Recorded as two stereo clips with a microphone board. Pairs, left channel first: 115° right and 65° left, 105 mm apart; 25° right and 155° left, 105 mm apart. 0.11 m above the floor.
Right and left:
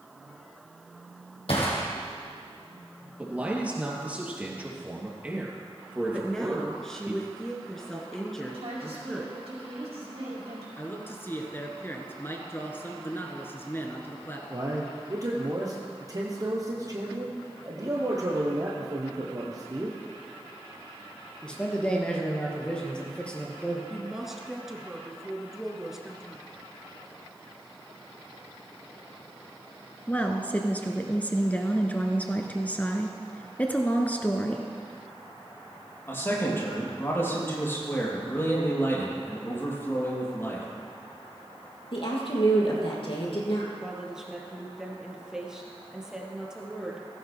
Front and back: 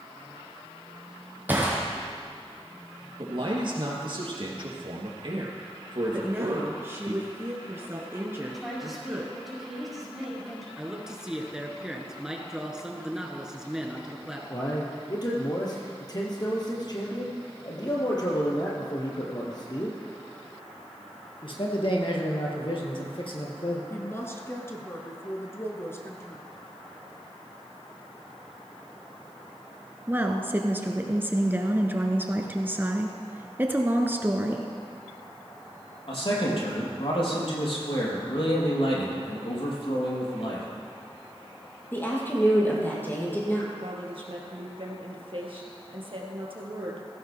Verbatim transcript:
But light is not the substantial form of air. For but now she would feel herself injured. Disturbed. I looked to see if their appearance might draw some of the Nautilus's men onto the platform. Why, it took Morris ten stone six champion a deal more trouble than that before he put one to speed. We spent the day measuring our provisions and fixing up clothing. We must get to her before the Drogos enter. Well, said Mister Whitney, sitting down and drawing his wife to his side, it's a long story. A second turn brought us into a square brilliantly lighted and overflowing with light. The afternoon of that day did not. Father Schneckman bent his face and said not a word.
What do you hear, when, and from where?
1.5 s a gunshot: 130° right, 3 m
3.2 s a man speaking: 140° left, 3 m
6.1 s a woman speaking: 170° left, 1.5 m
8.4 s a woman speaking: 65° left, 5 m
10.8 s a man speaking: 130° right, 1.6 m
14.5 s a man speaking: 20° left, 2 m
21.4 s a man speaking: 35° right, 2.5 m
23.9 s a woman speaking: 15° right, 1.3 m
30.1 s a woman speaking: 165° right, 1.1 m
36.1 s a man speaking: 50° right, 3.5 m
41.9 s a woman speaking: 90° right, 3.5 m
43.8 s a woman speaking: 150° left, 2.5 m